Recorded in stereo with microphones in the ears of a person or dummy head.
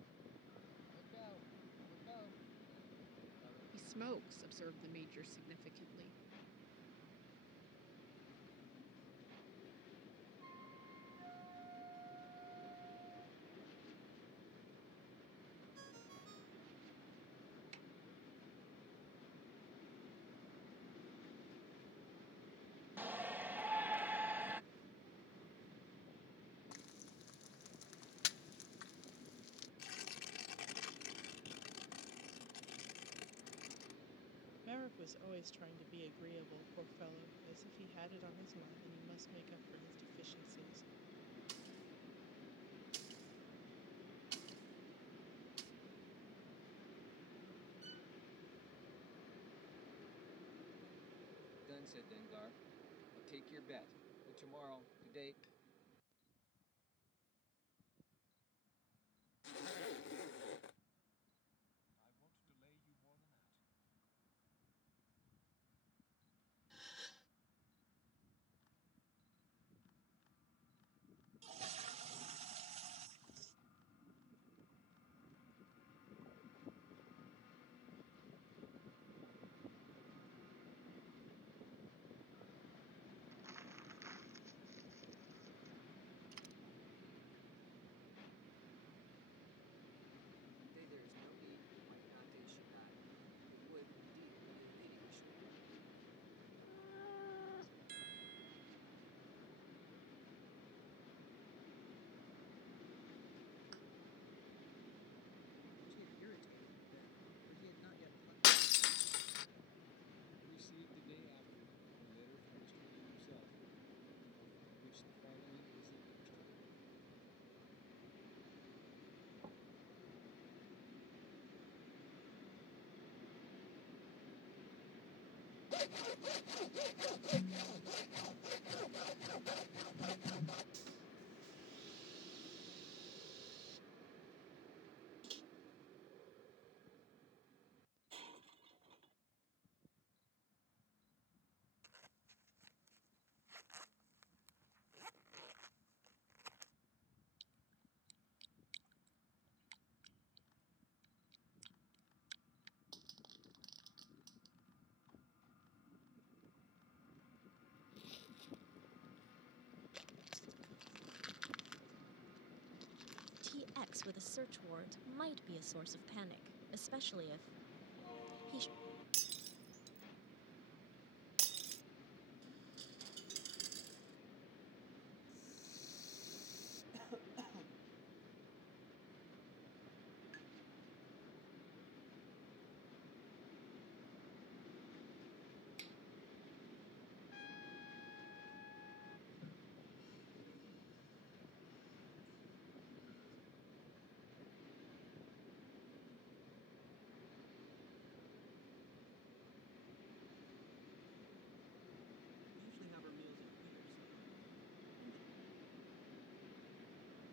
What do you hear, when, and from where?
0.9 s a man speaking: 30° left (ahead or behind)
3.7 s a woman speaking: 50° right (ahead or behind)
10.4 s a flute: 25° right (ahead or behind)
15.8 s a ringtone: 75° right (ahead or behind)
17.7 s a snare drum: 40° right (ahead or behind)
23.0 s a shout: 10° right (ahead or behind)
26.7 s frying: 70° left (ahead or behind)
29.8 s tearing paper: 60° left (ahead or behind)
34.7 s a woman speaking: 45° right (ahead or behind)
41.5 s a pop: 70° right (ahead or behind)
47.8 s a violin: 40° right (ahead or behind)
51.7 s a man speaking: 5° right (ahead or behind)
55.4 s tapping: 25° left (ahead or behind)
59.4 s a zipper: 55° left (ahead or behind)
61.9 s a man speaking: 45° left (ahead or behind)
66.7 s a gasp: centre (ahead or behind)
71.4 s a toilet flushing: 40° right (ahead or behind)
83.3 s crumpling: 15° right (ahead or behind)
86.3 s a dropped coin: 55° right (ahead or behind)
90.7 s a man speaking: 85° right
96.4 s a cat meowing: 60° left (ahead or behind)
97.9 s a chime: 45° right (ahead or behind)
103.7 s a thud: 65° right (ahead or behind)
105.9 s a man speaking: 75° left (ahead or behind)
108.4 s breaking glass: 60° left (ahead or behind)
110.4 s a man speaking: 30° left (ahead or behind)
119.4 s knocking: 35° right (ahead or behind)
125.7 s scissors: 40° left (ahead or behind)
130.7 s sawing: 65° right (ahead or behind)
135.2 s a microwave: 35° right (ahead or behind)
138.1 s breaking glass: 35° right (ahead or behind)
141.8 s a zipper: 15° right (ahead or behind)
147.4 s a splash: 40° right (ahead or behind)
152.9 s crushing: 25° right (ahead or behind)
157.8 s footsteps: 35° left (ahead or behind); by 159.8 s 55° left (ahead or behind)
159.9 s tearing paper: 5° right (ahead or behind)
163.4 s a woman speaking: 65° right (ahead or behind)
167.7 s a bell: 30° left (ahead or behind)
169.1 s breaking glass: 35° right (ahead or behind)
172.4 s a dropped coin: 65° right (ahead or behind)
175.3 s a running tap: 20° left (ahead or behind)
176.9 s a cough: 15° right (ahead or behind)
180.3 s tapping: 20° right (ahead or behind)
185.8 s a finger snap: 40° right (ahead or behind)
187.3 s a trumpet: 60° left (ahead or behind)
189.3 s a toilet flushing: 55° left (ahead or behind)
202.6 s a man speaking: 85° right